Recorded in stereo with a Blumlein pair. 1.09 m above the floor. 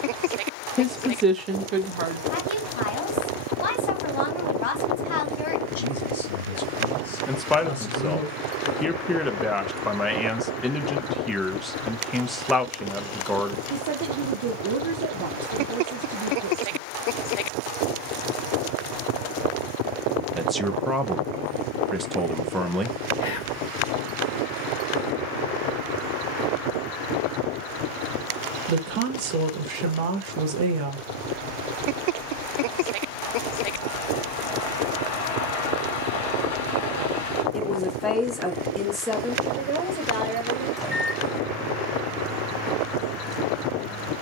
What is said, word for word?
His position couldn't hard. Have you, Piles? Why suffer longer with Roscoe's Kyle cured? Jesus, in spite of himself, he appeared abashed by my aunt's indigent tears and came slouching out of the garden. He said that he would give orders at once for horses to be put. That's your problem, Chris told him firmly. The consort of Shamash was Ea. It was a phase of in seven. The girl was a daughter of a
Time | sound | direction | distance
0.8 | a woman speaking | 20° left | 0.6 m
2.3 | a woman speaking | 50° left | 1.5 m
5.7 | a man speaking | 55° left | 1.4 m
7.3 | a man speaking | 5° left | 0.6 m
13.7 | a woman speaking | 50° right | 0.8 m
20.4 | a man speaking | 10° right | 0.5 m
23.2 | whispering | 45° left | 1.3 m
28.7 | a woman speaking | 45° right | 0.9 m
31.2 | a bird | 50° left | 1.4 m
37.5 | a woman speaking | 5° left | 1.0 m
39.5 | a woman speaking | 30° right | 1.2 m
40.8 | a microwave | 5° left | 0.6 m